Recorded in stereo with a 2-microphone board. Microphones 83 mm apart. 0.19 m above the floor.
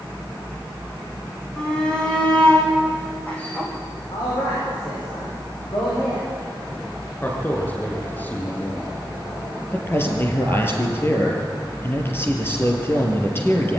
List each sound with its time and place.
1.6 s a shout: 10° left (ahead or behind), 9 m; by 3.7 s 20° left (ahead or behind), 9.5 m
4.1 s a man speaking: 60° left (ahead or behind), 9 m
7.2 s a man speaking: 25° left (ahead or behind), 7.5 m
9.7 s a man speaking: 25° left (ahead or behind), 4.5 m